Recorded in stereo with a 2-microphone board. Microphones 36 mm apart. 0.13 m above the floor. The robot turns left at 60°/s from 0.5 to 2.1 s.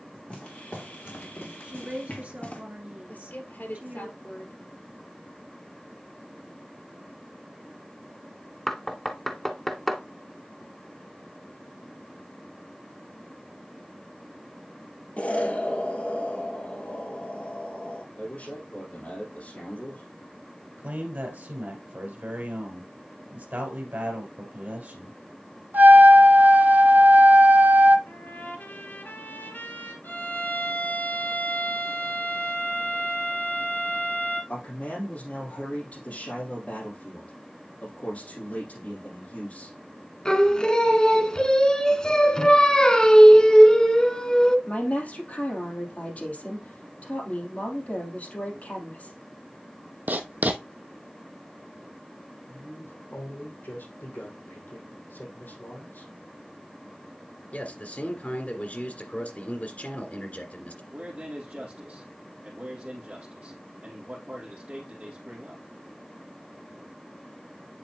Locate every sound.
0.1 s footsteps: 25° left (ahead or behind), 4 m; by 2.6 s 35° left (ahead or behind), 2 m
1.6 s a woman speaking: 30° right (ahead or behind), 2.0 m; by 4.1 s 45° right (ahead or behind), 2.0 m
3.1 s a woman speaking: 55° left (ahead or behind), 2.5 m
8.7 s knocking: 5° left (ahead or behind), 0.8 m
15.2 s an explosion: 40° left (ahead or behind), 1.5 m
18.1 s a man speaking: 50° left (ahead or behind), 4.5 m
20.8 s a man speaking: 60° right (ahead or behind), 2.5 m
25.7 s a trumpet: 60° right (ahead or behind), 1.0 m
28.1 s a trumpet: 60° left (ahead or behind), 2.0 m
30.0 s a violin: 65° left (ahead or behind), 2 m
34.5 s a man speaking: 50° left (ahead or behind), 4.5 m
40.2 s singing: 20° left (ahead or behind), 0.9 m
44.7 s a woman speaking: 40° left (ahead or behind), 3.5 m
50.1 s writing: 55° right (ahead or behind), 0.8 m
52.5 s a man speaking: 60° left (ahead or behind), 4.5 m
57.5 s a man speaking: 40° left (ahead or behind), 1.9 m
60.9 s a man speaking: 40° right (ahead or behind), 3 m